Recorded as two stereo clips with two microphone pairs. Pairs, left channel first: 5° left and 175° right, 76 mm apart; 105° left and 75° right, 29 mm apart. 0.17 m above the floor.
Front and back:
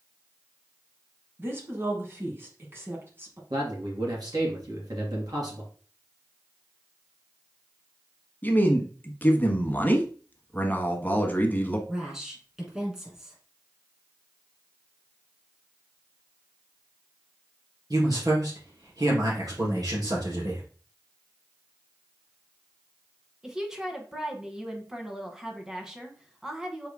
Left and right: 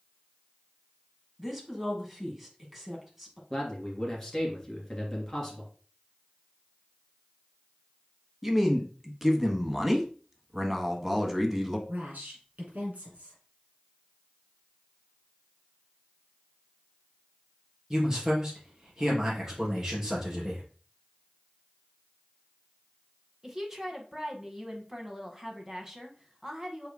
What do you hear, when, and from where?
1.4 s a woman speaking: 150° right, 1.9 m
3.5 s a man speaking: 175° left, 3 m
8.4 s a man speaking: 10° right, 1.3 m
11.9 s a woman speaking: 95° right, 4 m
17.9 s a man speaking: 145° right, 4 m
23.4 s a woman speaking: 110° right, 1.3 m